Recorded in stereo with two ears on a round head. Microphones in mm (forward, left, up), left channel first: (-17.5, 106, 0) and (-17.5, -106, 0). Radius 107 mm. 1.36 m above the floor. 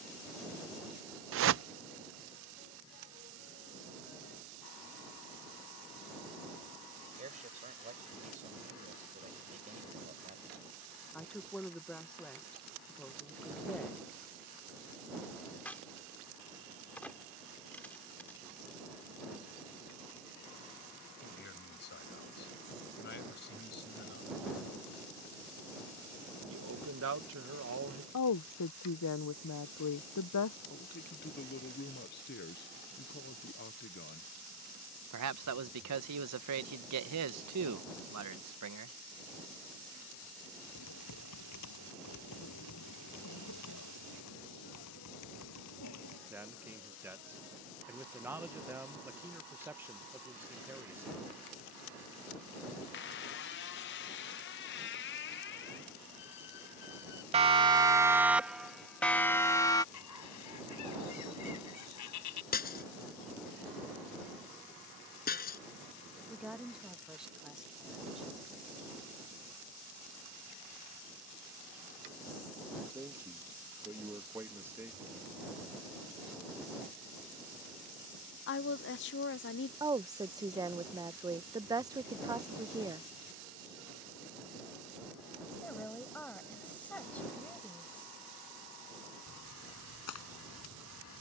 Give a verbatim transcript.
Airships aren't likely to be so material that I could make anything that matters. I took one of the brass lamps, supposing it was dead. Dear Moonside House, can I ever see you soon enough? You opened out to her all his... Oh, said Suzanne with mad glee, the best. I'll take you to the little room upstairs. We call it the Octagon. Perhaps that was because he was afraid he'd get his, too, muttered Springer. Then came his debts, and with the knowledge of them, a keener perception of his imperious. We got into our first class carriage. Thank you, but you were quite mistaken. I was as sure as I need. Oh, said Suzanne with mad glee, the best we could possibly hear. There really are such beauty.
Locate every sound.
1.3 s a whoosh: 55° right (ahead or behind)
7.2 s a man speaking: 30° right (ahead or behind)
11.1 s a woman speaking: 5° left (ahead or behind)
15.7 s a crack: 5° left (ahead or behind)
21.2 s a man speaking: 45° left (ahead or behind)
26.5 s a man speaking: 60° right (ahead or behind)
28.1 s a woman speaking: 70° left (ahead or behind)
30.7 s a man speaking: 45° left (ahead or behind)
35.1 s a man speaking: 80° right
40.7 s typing on a keyboard: 80° left
46.3 s a man speaking: 10° right (ahead or behind)
52.9 s a squeak: 50° left (ahead or behind)
57.3 s a siren: 25° right (ahead or behind); by 59.8 s 15° left (ahead or behind)
59.9 s a bird: 90° left
62.5 s breaking glass: 40° left (ahead or behind)
66.3 s a woman speaking: 5° right (ahead or behind)
73.0 s a man speaking: 10° right (ahead or behind)
78.5 s a woman speaking: 50° left (ahead or behind)
79.8 s a woman speaking: 15° right (ahead or behind)
85.6 s a woman speaking: 5° left (ahead or behind)
89.3 s a splash: 80° left